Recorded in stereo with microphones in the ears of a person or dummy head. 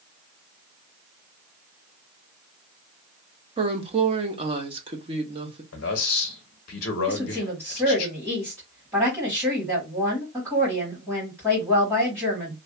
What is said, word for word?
Her imploring eyes could read nothing. And thus Peter Rugg... This would seem absurd in the East, but I can assure you that one accordion, when played well by a German,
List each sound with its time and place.
3.6 s a woman speaking: 30° right (ahead or behind), 0.6 m
5.7 s a man speaking: 70° left (ahead or behind), 0.7 m
7.1 s a woman speaking: 10° right (ahead or behind), 1.4 m